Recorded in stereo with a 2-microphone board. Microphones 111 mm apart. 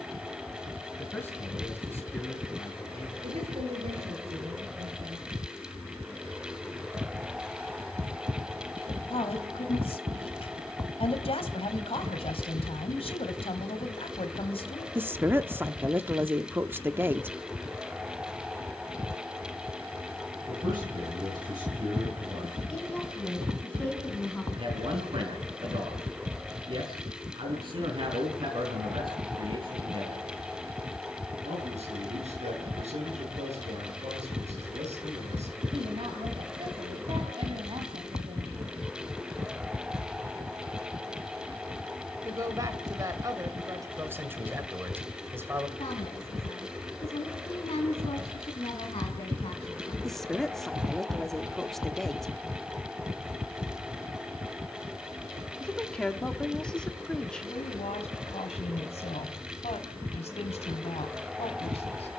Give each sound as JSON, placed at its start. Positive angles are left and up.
{"t": 1.0, "sound": "a man speaking", "side_deg": 15, "distance_m": 5.0}
{"t": 3.2, "sound": "a woman speaking", "side_deg": -65, "distance_m": 8.0}
{"t": 8.9, "sound": "a woman speaking", "side_deg": 60, "distance_m": 3.0}
{"t": 14.9, "sound": "a woman speaking", "side_deg": -20, "distance_m": 0.7}
{"t": 20.5, "sound": "a man speaking", "side_deg": -35, "distance_m": 9.0}
{"t": 22.7, "sound": "a woman speaking", "side_deg": 10, "distance_m": 5.5}
{"t": 24.6, "sound": "a man speaking", "side_deg": -55, "distance_m": 4.5}
{"t": 31.4, "sound": "a man speaking", "side_deg": -80, "distance_m": 9.0}
{"t": 35.7, "sound": "a woman speaking", "side_deg": -50, "distance_m": 4.0}
{"t": 42.2, "sound": "a woman speaking", "side_deg": -30, "distance_m": 1.9}
{"t": 44.0, "sound": "a man speaking", "side_deg": -20, "distance_m": 2.5}
{"t": 45.8, "sound": "a woman speaking", "side_deg": 55, "distance_m": 4.0}
{"t": 50.0, "sound": "a woman speaking", "side_deg": 5, "distance_m": 1.0}
{"t": 55.6, "sound": "a woman speaking", "side_deg": 5, "distance_m": 1.3}
{"t": 57.4, "sound": "a woman speaking", "side_deg": 70, "distance_m": 4.0}